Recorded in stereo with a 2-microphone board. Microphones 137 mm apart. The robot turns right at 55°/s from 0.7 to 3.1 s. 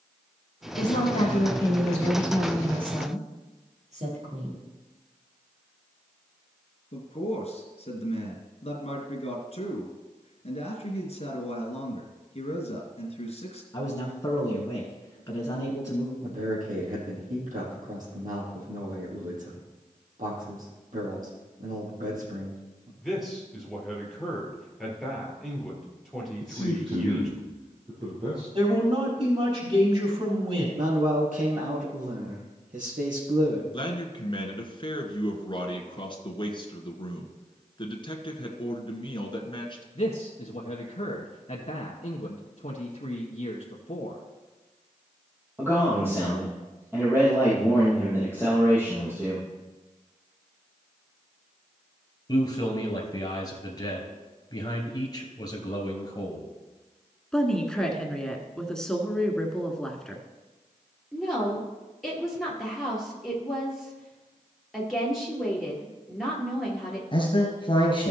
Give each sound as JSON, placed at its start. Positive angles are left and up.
{"t": 0.8, "sound": "a woman speaking", "azimuth_deg": 110, "distance_m": 4.5}
{"t": 6.9, "sound": "a man speaking", "side_deg": 50, "distance_m": 2.5}
{"t": 13.7, "sound": "a man speaking", "side_deg": 25, "distance_m": 2.0}
{"t": 16.2, "sound": "a man speaking", "side_deg": -75, "distance_m": 4.5}
{"t": 23.0, "sound": "a man speaking", "side_deg": 0, "distance_m": 4.0}
{"t": 26.4, "sound": "a man speaking", "side_deg": -40, "distance_m": 4.5}
{"t": 28.5, "sound": "a man speaking", "side_deg": -45, "distance_m": 4.0}
{"t": 30.8, "sound": "a man speaking", "side_deg": -70, "distance_m": 3.5}
{"t": 33.7, "sound": "a man speaking", "side_deg": 35, "distance_m": 1.8}
{"t": 40.0, "sound": "a man speaking", "side_deg": 50, "distance_m": 1.5}
{"t": 45.6, "sound": "a man speaking", "side_deg": -15, "distance_m": 4.0}
{"t": 52.3, "sound": "a man speaking", "side_deg": 30, "distance_m": 2.5}
{"t": 57.3, "sound": "a woman speaking", "side_deg": 5, "distance_m": 1.4}
{"t": 61.1, "sound": "a woman speaking", "side_deg": 0, "distance_m": 3.5}
{"t": 67.1, "sound": "a man speaking", "side_deg": 35, "distance_m": 2.5}